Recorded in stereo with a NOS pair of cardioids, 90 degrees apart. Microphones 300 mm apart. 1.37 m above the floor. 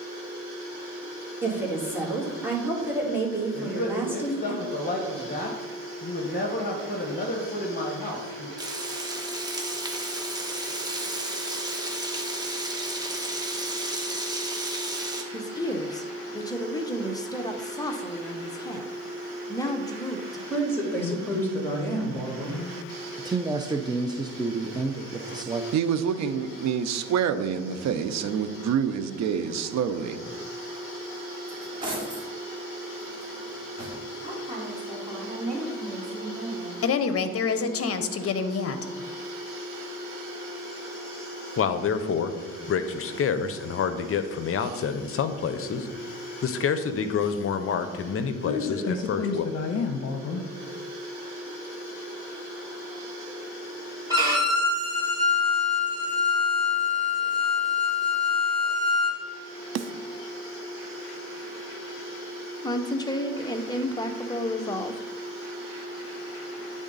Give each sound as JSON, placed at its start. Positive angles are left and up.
{"t": 1.4, "sound": "a woman speaking", "azimuth_deg": -5, "distance_m": 2.5}
{"t": 3.5, "sound": "a man speaking", "azimuth_deg": 30, "distance_m": 1.5}
{"t": 8.6, "sound": "frying", "azimuth_deg": -15, "distance_m": 1.3}
{"t": 15.3, "sound": "a woman speaking", "azimuth_deg": 10, "distance_m": 0.9}
{"t": 20.5, "sound": "a woman speaking", "azimuth_deg": 10, "distance_m": 3.0}
{"t": 23.2, "sound": "a man speaking", "azimuth_deg": -15, "distance_m": 0.6}
{"t": 25.7, "sound": "a man speaking", "azimuth_deg": -65, "distance_m": 0.7}
{"t": 31.5, "sound": "cutlery clinking", "azimuth_deg": -15, "distance_m": 2.0}
{"t": 34.2, "sound": "a woman speaking", "azimuth_deg": -10, "distance_m": 3.0}
{"t": 36.8, "sound": "a woman speaking", "azimuth_deg": 50, "distance_m": 0.8}
{"t": 41.6, "sound": "a man speaking", "azimuth_deg": 50, "distance_m": 0.7}
{"t": 48.5, "sound": "a woman speaking", "azimuth_deg": 60, "distance_m": 0.8}
{"t": 54.1, "sound": "a violin", "azimuth_deg": -15, "distance_m": 3.5}
{"t": 59.8, "sound": "a snare drum", "azimuth_deg": -60, "distance_m": 0.6}
{"t": 62.6, "sound": "a woman speaking", "azimuth_deg": 15, "distance_m": 0.7}